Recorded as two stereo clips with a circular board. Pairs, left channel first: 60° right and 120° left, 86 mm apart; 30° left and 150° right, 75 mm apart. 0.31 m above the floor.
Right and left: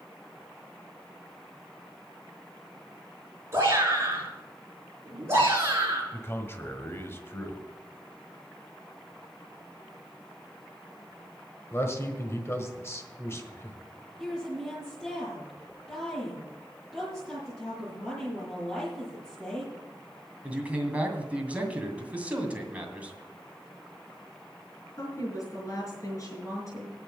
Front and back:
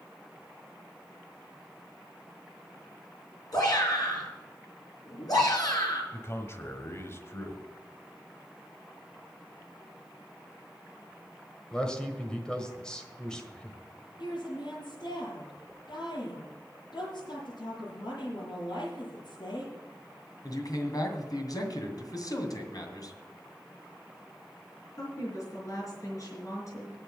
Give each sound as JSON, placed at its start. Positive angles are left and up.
{"t": 3.5, "sound": "a shout", "azimuth_deg": 60, "distance_m": 5.0}
{"t": 6.1, "sound": "a man speaking", "azimuth_deg": -10, "distance_m": 1.4}
{"t": 11.7, "sound": "a man speaking", "azimuth_deg": -40, "distance_m": 1.5}
{"t": 14.2, "sound": "a woman speaking", "azimuth_deg": 20, "distance_m": 6.0}
{"t": 20.4, "sound": "a man speaking", "azimuth_deg": 45, "distance_m": 2.0}
{"t": 25.0, "sound": "a woman speaking", "azimuth_deg": -15, "distance_m": 5.0}